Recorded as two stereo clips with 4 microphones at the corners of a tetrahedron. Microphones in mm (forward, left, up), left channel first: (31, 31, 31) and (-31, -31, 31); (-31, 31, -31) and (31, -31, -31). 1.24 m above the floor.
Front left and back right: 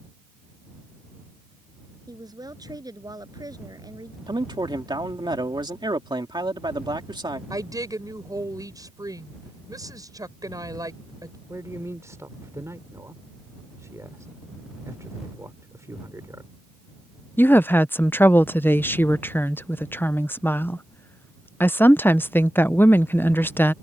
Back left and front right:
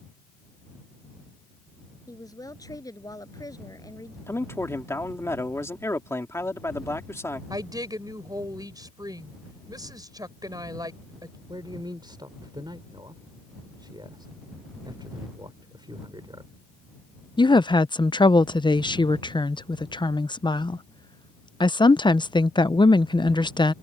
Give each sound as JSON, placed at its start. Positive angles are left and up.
{"t": 2.1, "sound": "a woman speaking", "azimuth_deg": 180}
{"t": 4.3, "sound": "a man speaking", "azimuth_deg": -165}
{"t": 7.5, "sound": "a woman speaking", "azimuth_deg": -90}
{"t": 11.5, "sound": "a man speaking", "azimuth_deg": -80}
{"t": 17.4, "sound": "a woman speaking", "azimuth_deg": 110}